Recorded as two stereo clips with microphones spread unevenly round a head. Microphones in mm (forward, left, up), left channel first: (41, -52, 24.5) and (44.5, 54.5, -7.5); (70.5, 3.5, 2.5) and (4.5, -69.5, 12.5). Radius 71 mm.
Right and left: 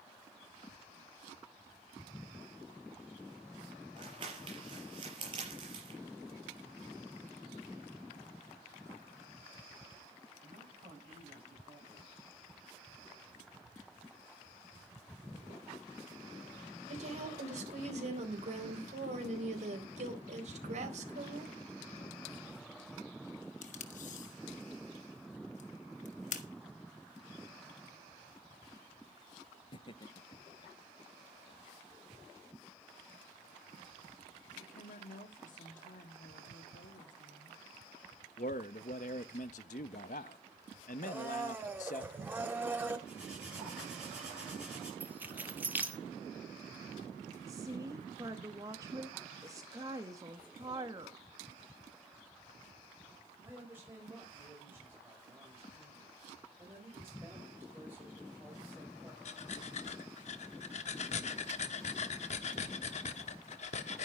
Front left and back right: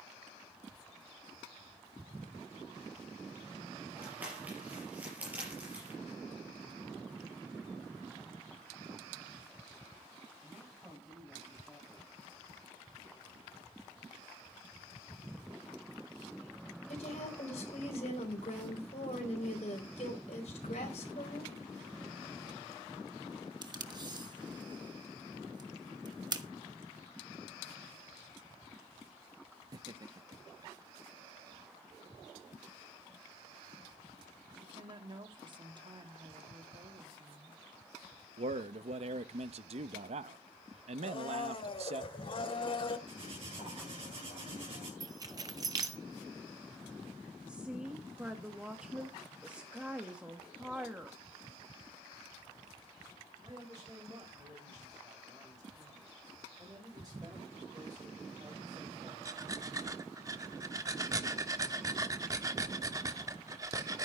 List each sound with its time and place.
4.0 s crumpling: 150° left, 5.5 m
10.4 s a man speaking: 135° left, 8 m
16.9 s a woman speaking: 85° left, 4.5 m
23.6 s tape being pulled: 85° right, 1.8 m
29.7 s laughter: 125° right, 0.8 m
34.6 s a woman speaking: 95° right, 2 m
38.4 s a man speaking: 125° right, 0.8 m
41.0 s a blender: 15° left, 3 m
43.1 s cutlery clinking: 170° left, 9 m
45.0 s keys jangling: 160° left, 0.8 m
47.5 s a woman speaking: 145° left, 1.4 m
53.4 s a man speaking: 160° left, 5 m
59.2 s breathing: 75° right, 1.3 m